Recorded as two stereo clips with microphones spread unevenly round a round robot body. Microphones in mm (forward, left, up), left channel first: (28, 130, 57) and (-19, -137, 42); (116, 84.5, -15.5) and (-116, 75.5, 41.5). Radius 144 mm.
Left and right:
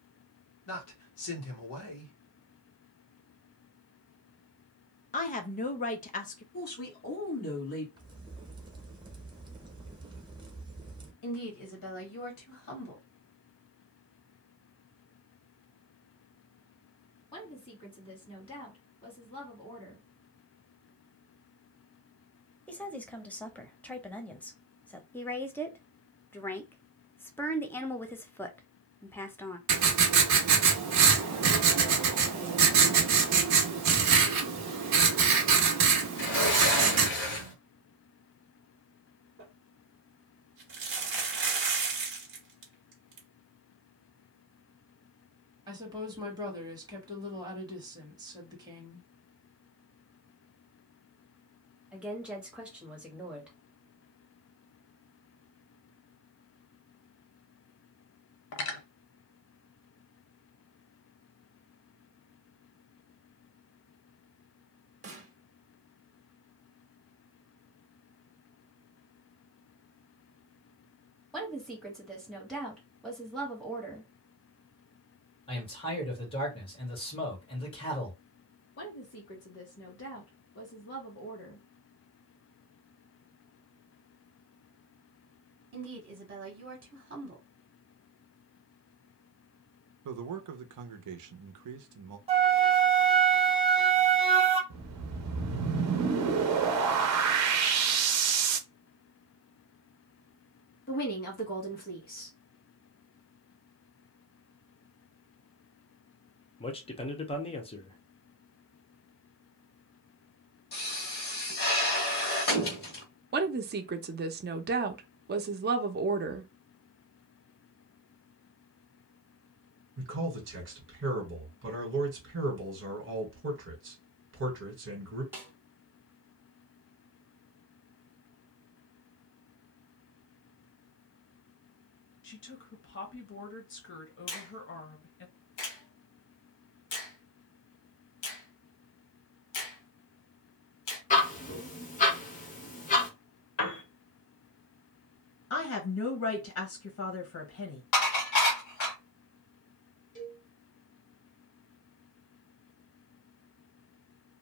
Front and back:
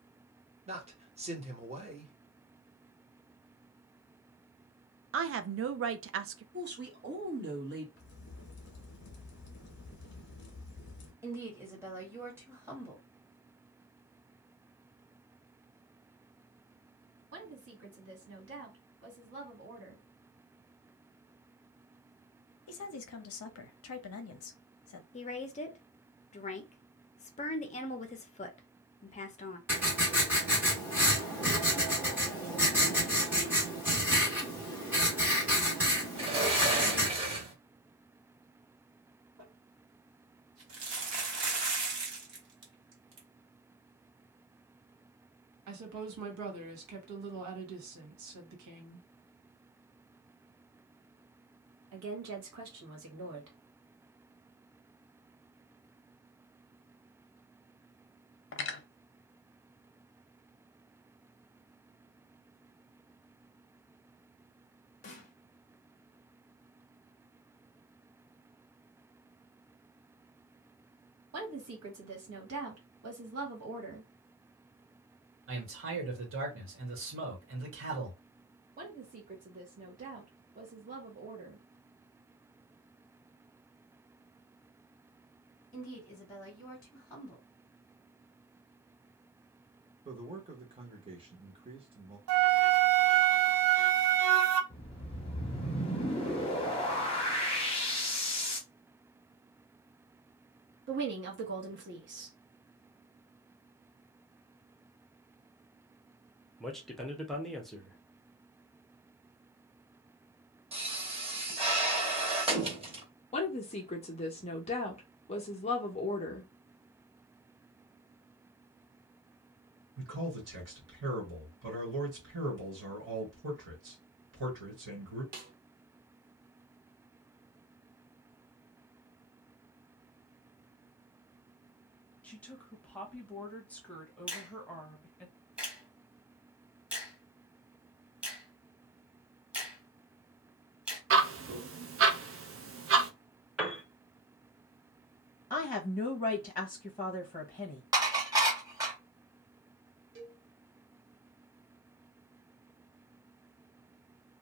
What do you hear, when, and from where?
0.7 s a man speaking: 115° left, 1.2 m
5.1 s a woman speaking: 145° left, 0.5 m
6.5 s a woman speaking: 135° left, 1.6 m
8.0 s a crack: 30° right, 0.7 m
11.2 s a woman speaking: 100° left, 1.3 m
17.3 s a woman speaking: 150° left, 1.7 m
22.7 s a woman speaking: 5° right, 0.6 m
25.1 s a woman speaking: straight ahead, 0.6 m
29.7 s writing: 110° right, 0.7 m
36.1 s a sliding door: 125° left, 1.3 m
39.4 s crumpling: 150° right, 1.1 m
45.7 s a woman speaking: 175° right, 1.2 m
51.9 s a woman speaking: 175° left, 1.2 m
58.5 s cutlery clinking: 40° left, 0.6 m
65.0 s a snare drum: 40° right, 0.7 m
71.3 s a woman speaking: 170° left, 1.5 m
75.5 s a man speaking: 150° left, 1.6 m
78.8 s a woman speaking: 120° left, 0.9 m
85.7 s a woman speaking: 60° right, 0.9 m
90.0 s a man speaking: 100° right, 0.6 m
92.3 s a flute: 170° right, 0.5 m
94.7 s a whoosh: 65° right, 0.6 m
100.9 s a woman speaking: 135° left, 1.0 m
106.6 s a man speaking: 45° left, 0.7 m
110.7 s a pop: 130° left, 1.1 m
113.3 s a woman speaking: 50° right, 0.5 m
120.0 s a man speaking: 125° right, 1.4 m
125.3 s a snare drum: 175° left, 0.8 m
132.2 s a woman speaking: 65° left, 1.0 m
134.3 s a finger snap: 95° left, 1.4 m
141.1 s ticking: 145° left, 0.7 m
143.6 s a piano: 100° left, 1.2 m
145.5 s a woman speaking: 70° left, 0.9 m
147.9 s dishes clattering: 105° left, 1.2 m
150.2 s a cowbell: 140° left, 1.6 m